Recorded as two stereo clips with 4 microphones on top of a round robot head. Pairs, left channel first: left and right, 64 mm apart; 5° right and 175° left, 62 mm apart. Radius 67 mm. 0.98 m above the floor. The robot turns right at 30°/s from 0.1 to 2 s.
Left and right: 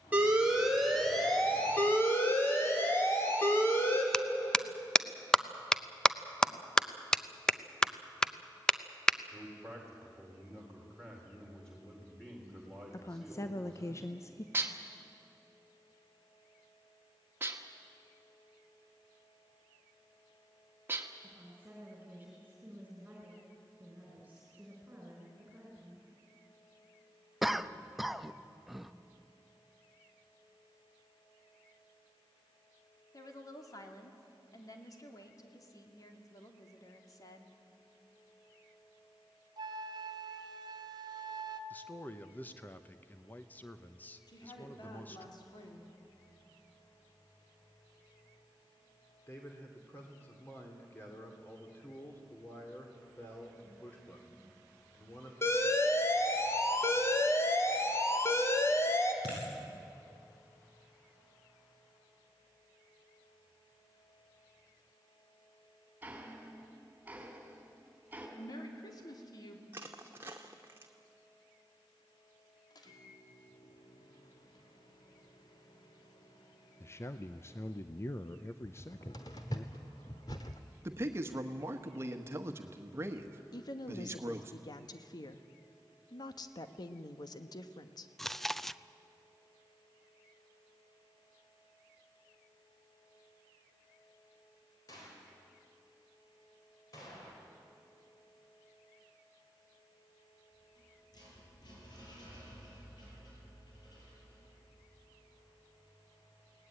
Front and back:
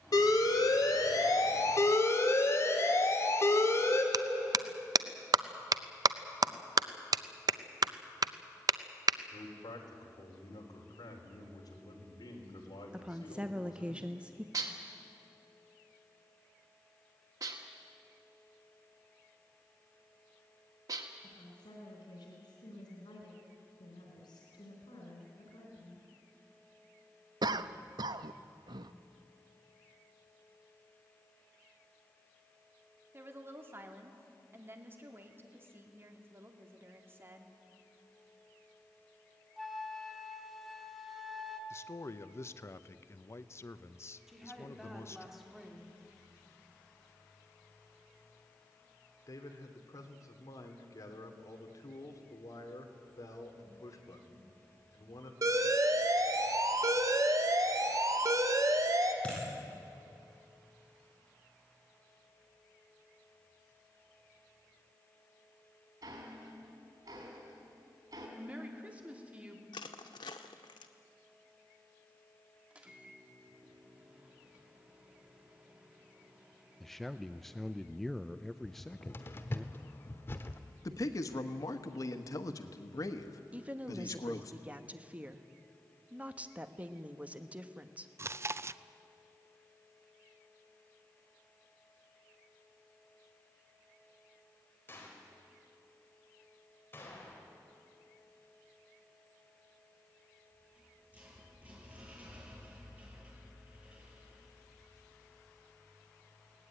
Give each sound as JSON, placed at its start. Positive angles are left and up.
{"t": 0.1, "sound": "an alarm", "azimuth_deg": -25, "distance_m": 2.5}
{"t": 4.1, "sound": "a clap", "azimuth_deg": 170, "distance_m": 0.7}
{"t": 9.3, "sound": "a man speaking", "azimuth_deg": 5, "distance_m": 4.0}
{"t": 12.9, "sound": "a woman speaking", "azimuth_deg": 105, "distance_m": 0.8}
{"t": 14.5, "sound": "dishes clattering", "azimuth_deg": -150, "distance_m": 1.5}
{"t": 21.2, "sound": "a woman speaking", "azimuth_deg": -15, "distance_m": 4.0}
{"t": 27.4, "sound": "a cough", "azimuth_deg": 180, "distance_m": 0.8}
{"t": 33.1, "sound": "a woman speaking", "azimuth_deg": 120, "distance_m": 2.5}
{"t": 39.6, "sound": "a flute", "azimuth_deg": -100, "distance_m": 1.2}
{"t": 41.7, "sound": "a man speaking", "azimuth_deg": 30, "distance_m": 0.9}
{"t": 44.3, "sound": "a woman speaking", "azimuth_deg": 90, "distance_m": 3.5}
{"t": 49.3, "sound": "a man speaking", "azimuth_deg": 25, "distance_m": 2.5}
{"t": 55.4, "sound": "an alarm", "azimuth_deg": 140, "distance_m": 1.6}
{"t": 59.2, "sound": "a dropped coin", "azimuth_deg": 65, "distance_m": 7.5}
{"t": 66.0, "sound": "ticking", "azimuth_deg": -155, "distance_m": 3.5}
{"t": 68.4, "sound": "a woman speaking", "azimuth_deg": 105, "distance_m": 3.0}
{"t": 69.7, "sound": "crushing", "azimuth_deg": -25, "distance_m": 0.8}
{"t": 72.7, "sound": "a microwave", "azimuth_deg": 100, "distance_m": 2.5}
{"t": 76.8, "sound": "a man speaking", "azimuth_deg": 80, "distance_m": 0.6}
{"t": 78.6, "sound": "a cupboard door", "azimuth_deg": 45, "distance_m": 1.0}
{"t": 80.8, "sound": "a man speaking", "azimuth_deg": -40, "distance_m": 1.2}
{"t": 83.5, "sound": "a woman speaking", "azimuth_deg": 105, "distance_m": 1.0}
{"t": 88.2, "sound": "chewing", "azimuth_deg": 175, "distance_m": 0.5}
{"t": 94.9, "sound": "a gunshot", "azimuth_deg": 50, "distance_m": 4.0}
{"t": 100.5, "sound": "a rattle", "azimuth_deg": 105, "distance_m": 7.0}